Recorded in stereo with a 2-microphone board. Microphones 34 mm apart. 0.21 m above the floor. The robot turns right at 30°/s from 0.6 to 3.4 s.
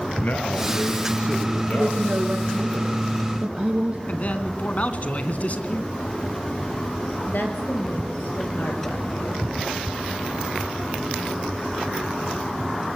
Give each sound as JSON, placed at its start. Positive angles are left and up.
{"t": 0.2, "sound": "a man speaking", "azimuth_deg": 75, "distance_m": 4.0}
{"t": 1.7, "sound": "a woman speaking", "azimuth_deg": -85, "distance_m": 2.5}
{"t": 4.1, "sound": "a man speaking", "side_deg": 50, "distance_m": 1.9}
{"t": 7.3, "sound": "a woman speaking", "side_deg": 60, "distance_m": 5.0}